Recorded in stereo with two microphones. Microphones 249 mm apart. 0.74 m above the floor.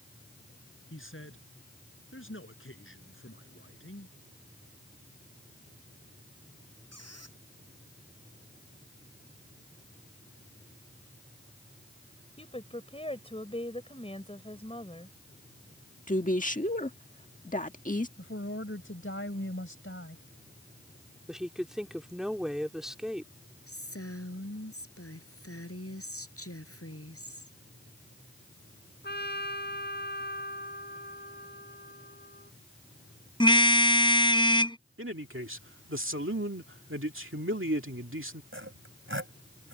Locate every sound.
0.9 s a man speaking: 55° left (ahead or behind)
6.9 s a squeak: 75° left (ahead or behind)
12.4 s a woman speaking: 25° left (ahead or behind)
16.1 s a woman speaking: 30° left (ahead or behind)
18.2 s a woman speaking: 55° left (ahead or behind)
21.3 s a woman speaking: centre (ahead or behind)
23.7 s a woman speaking: 65° left (ahead or behind)
29.0 s a trumpet: 40° left (ahead or behind)
33.4 s a car horn: 20° left (ahead or behind)
35.0 s a man speaking: 55° right (ahead or behind)
38.5 s sawing: 55° right (ahead or behind)